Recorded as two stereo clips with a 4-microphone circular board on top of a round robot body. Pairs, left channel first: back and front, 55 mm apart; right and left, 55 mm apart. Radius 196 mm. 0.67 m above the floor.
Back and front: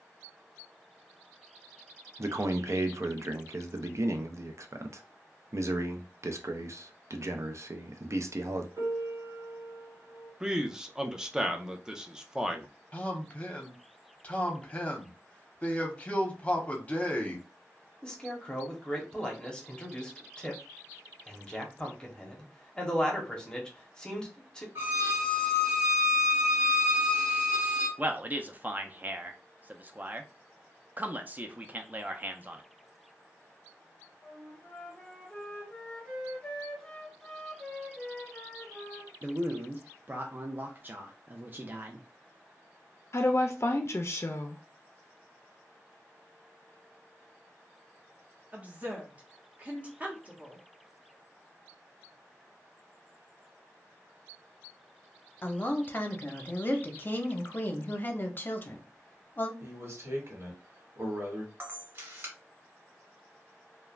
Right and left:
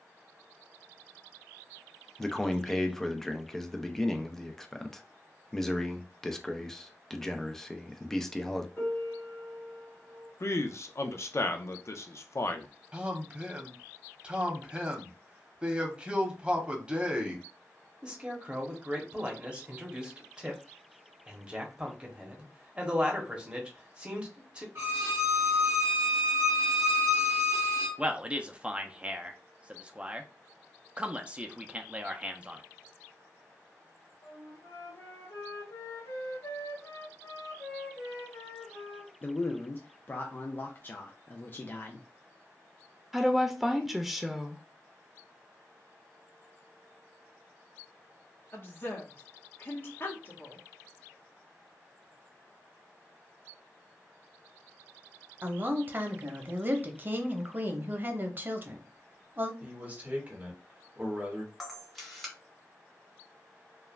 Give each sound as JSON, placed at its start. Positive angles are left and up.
{"t": 2.2, "sound": "a man speaking", "azimuth_deg": -10, "distance_m": 0.6}
{"t": 8.8, "sound": "a piano", "azimuth_deg": -40, "distance_m": 1.1}
{"t": 10.4, "sound": "a man speaking", "azimuth_deg": -75, "distance_m": 0.6}
{"t": 12.9, "sound": "a man speaking", "azimuth_deg": 145, "distance_m": 1.1}
{"t": 18.0, "sound": "a man speaking", "azimuth_deg": 130, "distance_m": 1.1}
{"t": 24.8, "sound": "a violin", "azimuth_deg": 45, "distance_m": 1.0}
{"t": 28.0, "sound": "a man speaking", "azimuth_deg": 35, "distance_m": 0.7}
{"t": 34.2, "sound": "a flute", "azimuth_deg": -100, "distance_m": 0.7}
{"t": 39.2, "sound": "a man speaking", "azimuth_deg": -45, "distance_m": 0.6}
{"t": 43.1, "sound": "a woman speaking", "azimuth_deg": 175, "distance_m": 0.5}
{"t": 48.5, "sound": "a woman speaking", "azimuth_deg": -55, "distance_m": 1.4}
{"t": 55.4, "sound": "a woman speaking", "azimuth_deg": 135, "distance_m": 0.8}
{"t": 59.6, "sound": "a man speaking", "azimuth_deg": 35, "distance_m": 1.3}
{"t": 61.6, "sound": "a camera shutter", "azimuth_deg": -5, "distance_m": 1.3}